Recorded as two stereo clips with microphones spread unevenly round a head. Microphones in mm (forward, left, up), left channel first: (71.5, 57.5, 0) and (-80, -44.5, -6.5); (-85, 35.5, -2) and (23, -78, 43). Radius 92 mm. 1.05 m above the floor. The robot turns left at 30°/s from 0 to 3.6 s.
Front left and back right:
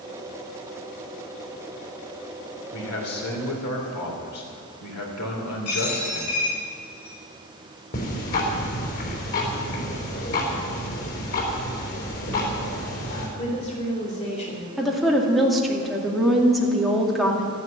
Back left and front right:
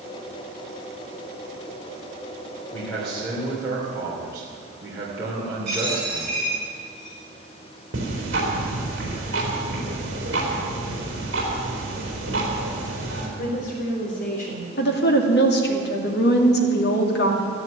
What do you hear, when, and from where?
2.7 s a man speaking: 55° left, 3 m; by 6.4 s 30° left, 3 m
5.7 s a dropped coin: 45° left, 6 m
7.9 s ticking: 10° right, 4 m
13.4 s a woman speaking: 90° left, 3.5 m
14.8 s a woman speaking: 125° left, 2.5 m